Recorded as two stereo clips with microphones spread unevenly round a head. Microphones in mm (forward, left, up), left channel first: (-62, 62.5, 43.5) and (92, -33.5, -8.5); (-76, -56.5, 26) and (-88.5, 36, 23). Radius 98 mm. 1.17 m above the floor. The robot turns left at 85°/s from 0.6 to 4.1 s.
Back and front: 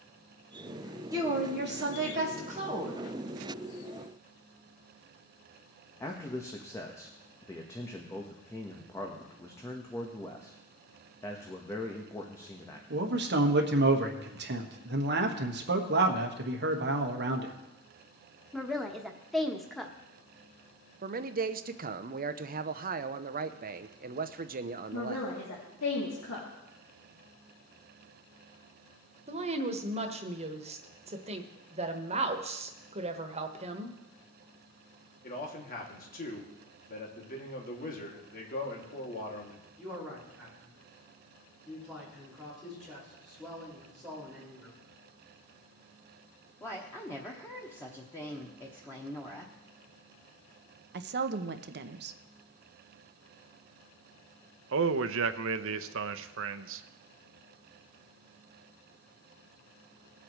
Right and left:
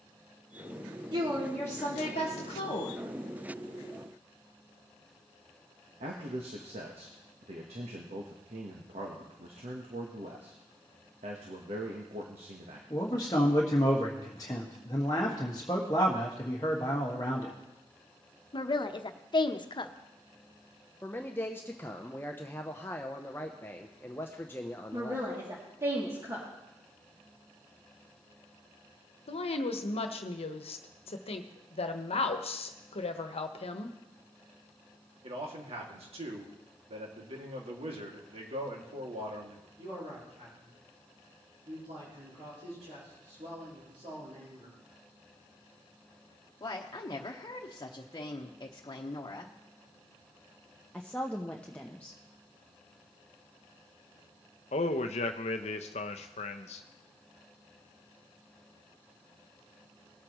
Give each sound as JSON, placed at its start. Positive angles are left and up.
{"t": 1.1, "sound": "a woman speaking", "azimuth_deg": 40, "distance_m": 2.5}
{"t": 6.0, "sound": "a man speaking", "azimuth_deg": 70, "distance_m": 1.2}
{"t": 12.9, "sound": "a man speaking", "azimuth_deg": -15, "distance_m": 1.5}
{"t": 18.5, "sound": "a woman speaking", "azimuth_deg": -120, "distance_m": 1.0}
{"t": 21.0, "sound": "a man speaking", "azimuth_deg": -10, "distance_m": 0.6}
{"t": 24.9, "sound": "a woman speaking", "azimuth_deg": 150, "distance_m": 3.0}
{"t": 29.3, "sound": "a woman speaking", "azimuth_deg": -85, "distance_m": 1.1}
{"t": 35.2, "sound": "a man speaking", "azimuth_deg": 105, "distance_m": 2.5}
{"t": 39.8, "sound": "a man speaking", "azimuth_deg": 60, "distance_m": 5.0}
{"t": 46.6, "sound": "a woman speaking", "azimuth_deg": -125, "distance_m": 1.1}
{"t": 50.9, "sound": "a woman speaking", "azimuth_deg": 0, "distance_m": 0.7}
{"t": 54.7, "sound": "a man speaking", "azimuth_deg": -55, "distance_m": 0.6}